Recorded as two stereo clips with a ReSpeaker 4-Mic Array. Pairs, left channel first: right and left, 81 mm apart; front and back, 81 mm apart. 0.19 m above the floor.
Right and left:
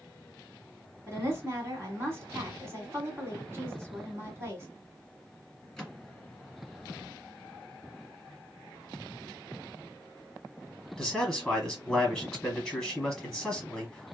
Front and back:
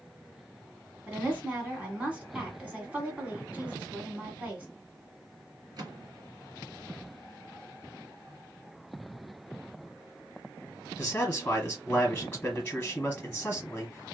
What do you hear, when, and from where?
1.1 s a woman speaking: 120° left, 1.6 m
5.8 s a microwave: 175° right, 1.6 m
11.0 s a man speaking: 5° right, 1.2 m